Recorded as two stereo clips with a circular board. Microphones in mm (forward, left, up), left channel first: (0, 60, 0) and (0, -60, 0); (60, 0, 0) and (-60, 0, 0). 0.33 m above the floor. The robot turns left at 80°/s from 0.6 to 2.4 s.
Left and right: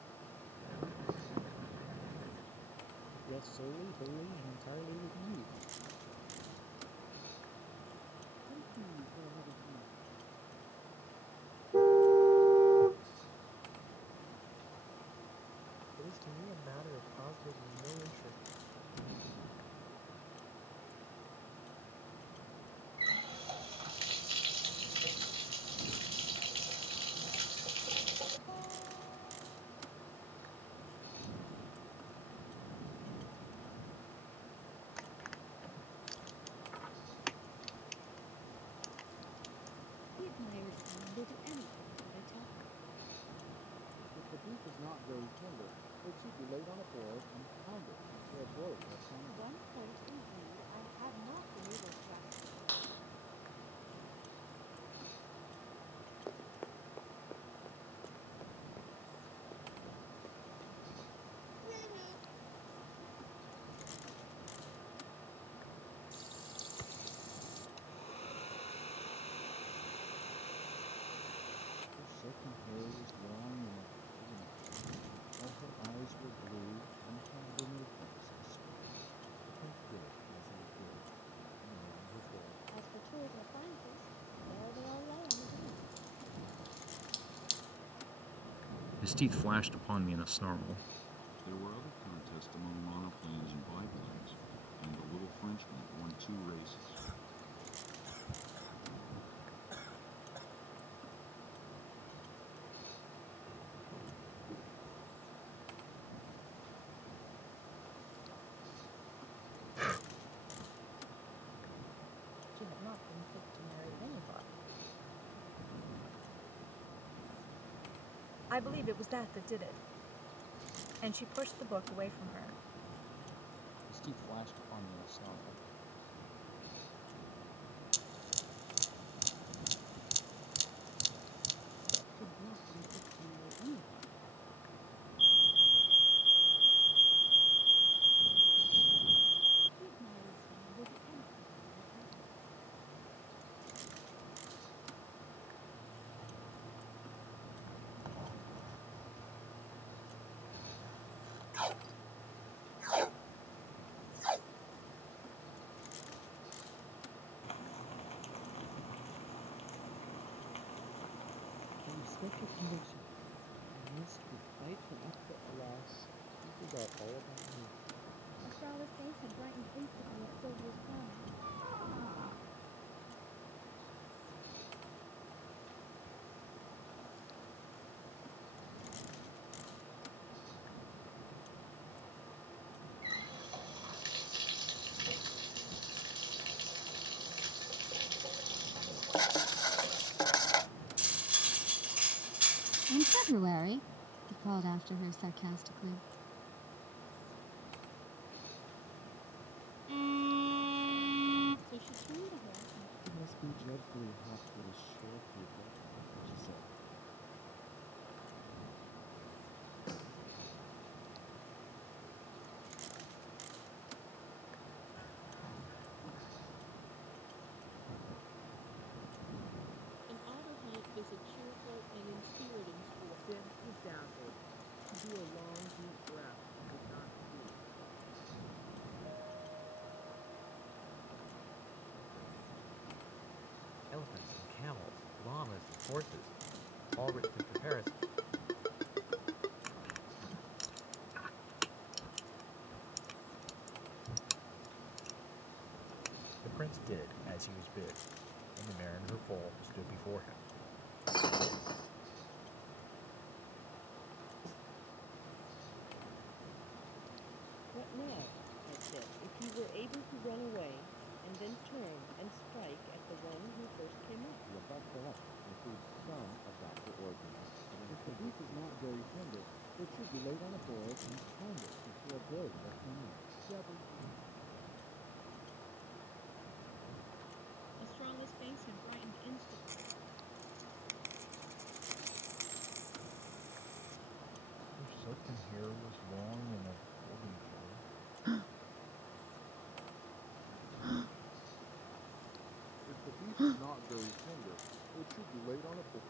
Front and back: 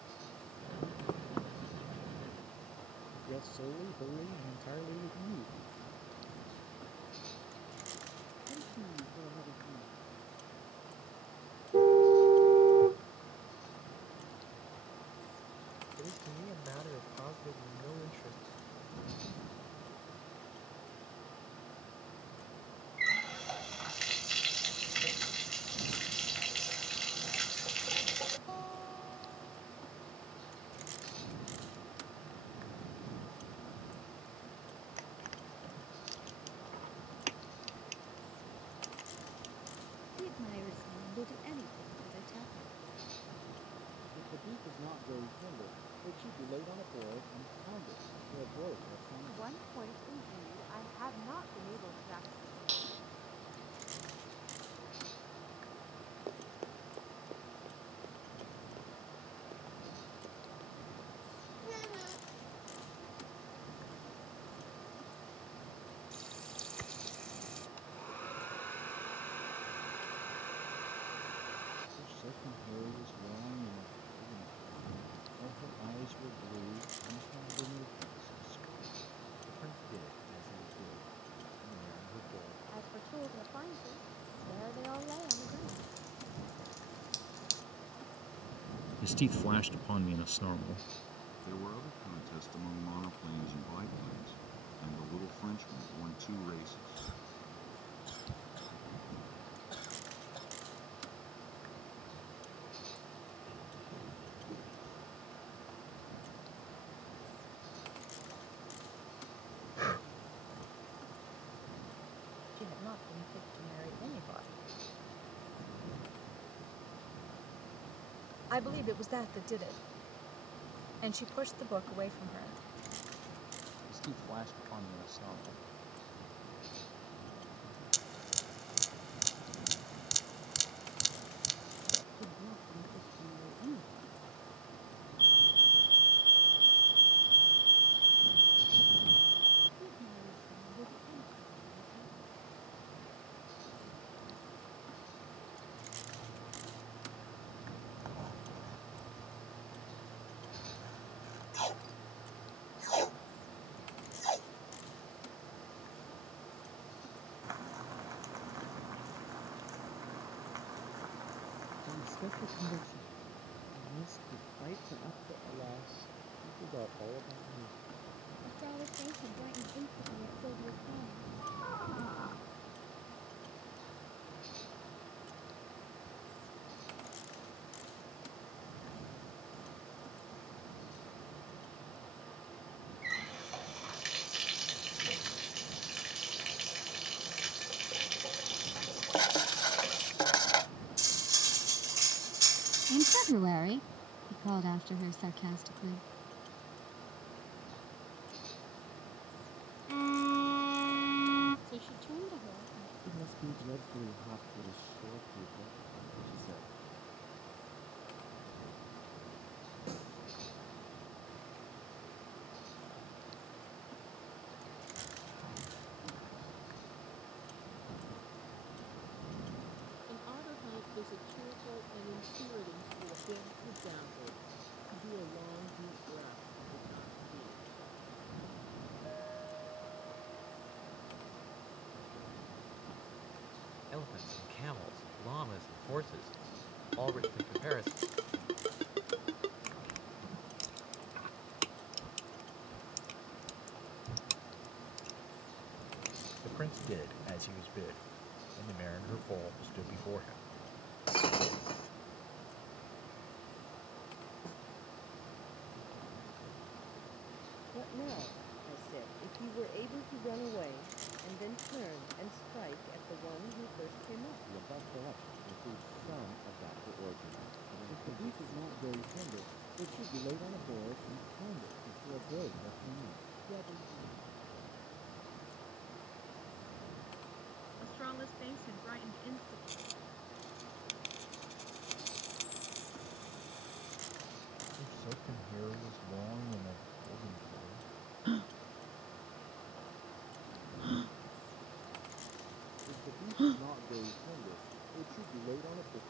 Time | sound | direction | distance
0.8 | knocking | 20° right | ?
3.1 | a man speaking | 50° left | ?
8.5 | a man speaking | 100° right | ?
11.7 | a car horn | 150° right | ?
16.0 | a man speaking | 95° right | ?
23.0 | a running tap | 85° right | ?
28.5 | a guitar | 85° left | ?
35.0 | crushing | 175° left | ?
40.2 | a woman speaking | 85° left | ?
44.1 | a man speaking | 150° right | ?
49.3 | a woman speaking | 90° right | ?
52.7 | a clap | 165° left | ?
56.3 | running footsteps | 170° left | ?
61.6 | a child speaking | 90° right | ?
66.1 | a running tap | 80° left | ?
67.8 | a hair dryer | 70° left | ?
72.0 | a man speaking | 150° left | ?
77.6 | chewing | 55° right | ?
79.5 | a man speaking | 85° left | ?
82.7 | a woman speaking | 105° left | ?
85.3 | dripping | 55° left | ?
89.0 | a man speaking | 5° right | ?
91.5 | a man speaking | 55° left | ?
97.0 | a cough | 25° right | ?
103.5 | a bird | 160° right | ?
109.8 | breathing | straight ahead | ?
112.6 | a woman speaking | 115° right | ?
118.5 | a woman speaking | 145° right | ?
123.9 | a man speaking | 125° left | ?
127.9 | dripping | 85° right | ?
132.2 | a woman speaking | 140° left | ?
135.2 | a fire alarm | 65° left | ?
139.8 | a woman speaking | 175° left | ?
145.8 | a zipper | 130° right | ?
151.5 | tape being pulled | 15° right | ?
157.4 | frying | 120° left | ?
161.9 | a woman speaking | 65° right | ?
165.3 | a man speaking | 140° left | ?
168.4 | a woman speaking | 155° right | ?
171.4 | a squeak | 60° right | ?
176.1 | a thud | 95° right | ?
183.0 | a running tap | 95° right | ?
189.1 | writing | 45° left | ?
191.0 | cutlery clinking | 155° right | ?
192.9 | a woman speaking | 135° right | ?
199.9 | a violin | 70° right | ?
201.7 | a woman speaking | 95° left | ?
203.1 | a man speaking | 110° left | ?
209.9 | a snare drum | 145° left | ?
214.9 | a bird | 145° left | ?
220.1 | a woman speaking | 125° right | ?
223.3 | a woman speaking | 155° left | ?
229.1 | a clink | 90° right | ?
233.9 | a man speaking | 90° left | ?
236.9 | a ringtone | 150° left | ?
239.6 | crushing | straight behind | ?
246.4 | a man speaking | 50° left | ?
251.1 | breaking glass | 40° left | ?
254.4 | a snare drum | 75° right | ?
257.7 | a woman speaking | 65° left | ?
264.5 | a man speaking | 145° left | ?
267.9 | a man speaking | 150° left | ?
273.5 | a woman speaking | 165° right | ?
277.8 | a woman speaking | 75° left | ?
279.7 | a dropped coin | 25° right | ?
284.8 | a man speaking | 160° right | ?
288.2 | a gasp | 145° right | ?
292.9 | a man speaking | 170° left | ?